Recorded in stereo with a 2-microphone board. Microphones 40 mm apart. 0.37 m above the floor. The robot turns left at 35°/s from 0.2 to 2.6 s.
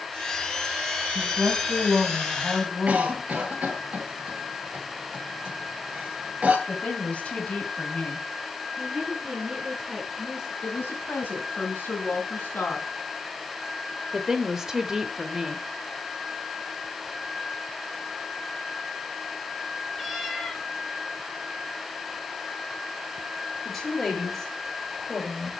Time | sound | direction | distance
1.1 | a woman speaking | 135° right | 2.5 m
2.9 | a cough | 35° right (ahead or behind) | 2 m
6.7 | a woman speaking | 30° left (ahead or behind) | 2.5 m
8.8 | a woman speaking | 10° right (ahead or behind) | 4 m
10.6 | a woman speaking | 55° left (ahead or behind) | 3.5 m
14.1 | a woman speaking | 15° right (ahead or behind) | 0.9 m
19.9 | a cat meowing | 5° left (ahead or behind) | 2.5 m
23.6 | a woman speaking | centre (ahead or behind) | 5.5 m